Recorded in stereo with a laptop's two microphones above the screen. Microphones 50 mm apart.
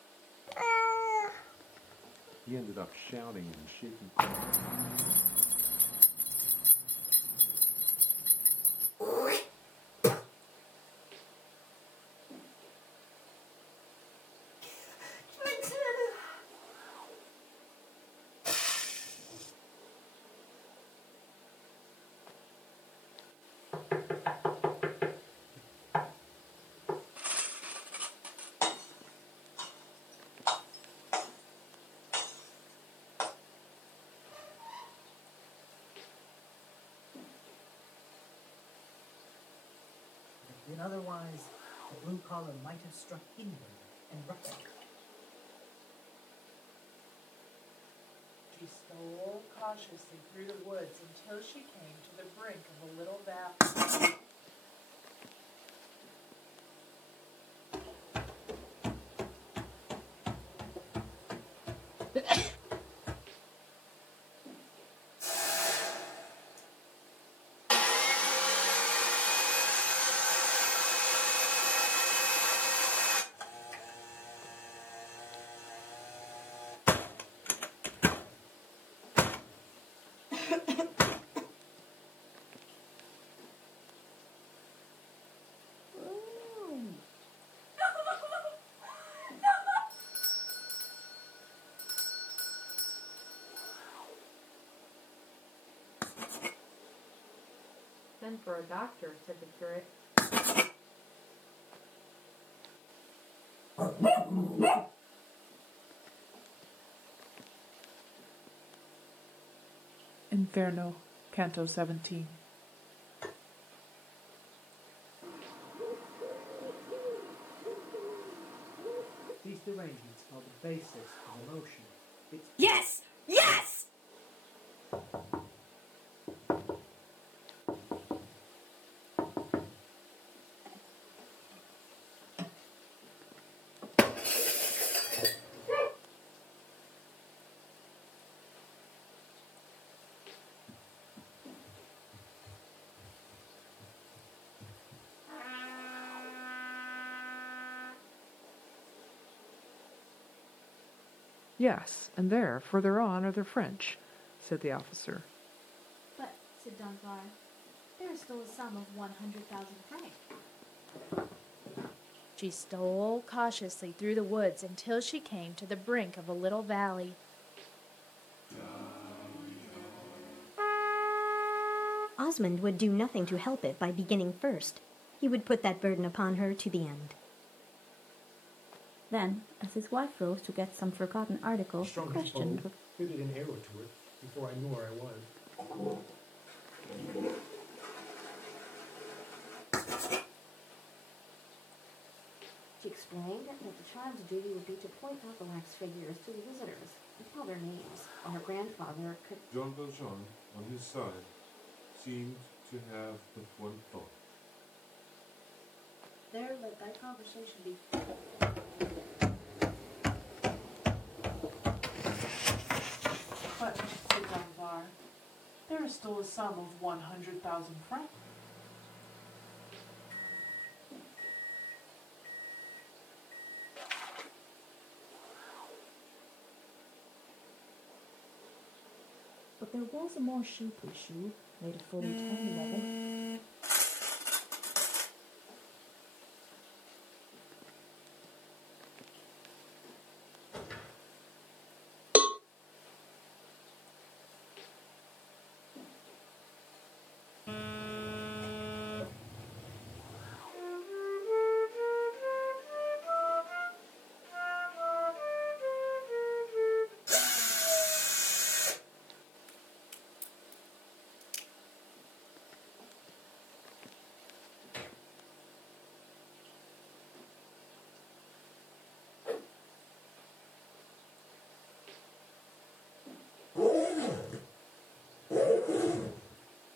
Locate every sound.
0.5 s a cat meowing: 10° left (ahead or behind), 0.8 m; by 2.4 s 40° left (ahead or behind), 1.7 m
2.5 s a man speaking: 50° right (ahead or behind), 0.9 m
4.2 s a zipper: 40° left (ahead or behind), 0.5 m
9.0 s throat clearing: 85° left, 4 m
14.6 s a sneeze: 70° left (ahead or behind), 6 m
18.4 s frying: 15° left (ahead or behind), 0.8 m
23.7 s knocking: 25° left (ahead or behind), 2 m
27.2 s cutlery clinking: 30° right (ahead or behind), 0.8 m
28.6 s hammering: 65° left (ahead or behind), 4 m
34.3 s a squeak: 20° right (ahead or behind), 2 m
40.4 s a man speaking: 70° left (ahead or behind), 5 m
44.4 s a splash: 30° left (ahead or behind), 4.5 m
48.5 s a woman speaking: 35° left (ahead or behind), 6 m
53.6 s writing: 60° right (ahead or behind), 1.4 m
57.7 s running footsteps: 30° right (ahead or behind), 2.0 m; by 63.1 s 45° left (ahead or behind), 3 m
62.1 s a sneeze: 15° right (ahead or behind), 1.1 m
65.2 s a hiss: 75° left (ahead or behind), 4.5 m
67.7 s sawing: 25° left (ahead or behind), 1.2 m
73.3 s a camera shutter: 65° left (ahead or behind), 3.5 m
76.9 s a door slam: 45° left (ahead or behind), 0.6 m
80.3 s a cough: 25° left (ahead or behind), 2.5 m
85.9 s a cat meowing: 20° right (ahead or behind), 0.8 m
87.8 s a scream: 35° right (ahead or behind), 1.4 m
89.9 s a doorbell: 30° left (ahead or behind), 1.7 m
96.0 s writing: 45° left (ahead or behind), 0.7 m
98.2 s a woman speaking: 20° left (ahead or behind), 2.0 m
100.2 s writing: 40° left (ahead or behind), 1.2 m
103.8 s a dog barking: 45° left (ahead or behind), 4 m
110.3 s a woman speaking: 45° right (ahead or behind), 0.9 m
113.2 s tapping: 50° left (ahead or behind), 3.5 m
115.2 s a bird: 60° right (ahead or behind), 1.6 m
119.4 s a man speaking: 70° left (ahead or behind), 1.5 m
122.6 s a shout: 50° right (ahead or behind), 1.5 m
124.9 s knocking: 80° left, 1.0 m
130.7 s a clink: 60° right (ahead or behind), 1.2 m
134.0 s breaking glass: 30° left (ahead or behind), 1.6 m
140.7 s a cupboard door: 50° left (ahead or behind), 4 m
145.3 s a trumpet: 55° left (ahead or behind), 3.5 m
151.6 s a woman speaking: 30° left (ahead or behind), 0.5 m
156.2 s a woman speaking: 25° left (ahead or behind), 3 m
160.3 s footsteps: 50° left (ahead or behind), 1.8 m; by 161.9 s 60° left (ahead or behind), 2.5 m
162.4 s a woman speaking: centre (ahead or behind), 0.6 m
168.5 s singing: 60° left (ahead or behind), 2.5 m
170.6 s a trumpet: 50° right (ahead or behind), 0.8 m
172.2 s a woman speaking: 25° left (ahead or behind), 0.7 m
179.1 s a woman speaking: 40° right (ahead or behind), 1.0 m
181.8 s a man speaking: 10° right (ahead or behind), 2.5 m
185.6 s a toilet flushing: 55° left (ahead or behind), 4 m
189.7 s writing: 80° left, 3.5 m
192.8 s a woman speaking: 80° left, 3 m
199.5 s a man speaking: 45° left (ahead or behind), 5 m
206.3 s a woman speaking: 45° left (ahead or behind), 2.5 m
207.9 s running footsteps: 45° right (ahead or behind), 1.4 m; by 212.7 s 40° left (ahead or behind), 2 m
211.8 s footsteps: 20° left (ahead or behind), 1.2 m; by 214.4 s 5° left (ahead or behind), 2.5 m
213.6 s a woman speaking: 35° left (ahead or behind), 6.5 m
218.1 s a microwave: 70° left (ahead or behind), 4 m
223.8 s a splash: 20° left (ahead or behind), 1.7 m
229.6 s a woman speaking: 35° right (ahead or behind), 0.9 m
232.0 s a phone buzzing: 45° left (ahead or behind), 1.1 m
233.6 s cutlery clinking: 75° left (ahead or behind), 1.1 m
240.5 s a whoosh: 20° left (ahead or behind), 3.5 m
242.2 s a cowbell: 30° right (ahead or behind), 0.6 m
247.5 s a phone buzzing: 40° left (ahead or behind), 6.5 m
250.5 s a flute: 25° left (ahead or behind), 2.5 m
257.1 s a drill: 75° left (ahead or behind), 4 m
259.5 s a crack: 20° left (ahead or behind), 2.5 m
264.7 s a gunshot: 35° left (ahead or behind), 1.1 m
269.2 s a whoosh: 35° left (ahead or behind), 1.3 m
273.6 s a zipper: 70° left (ahead or behind), 3.5 m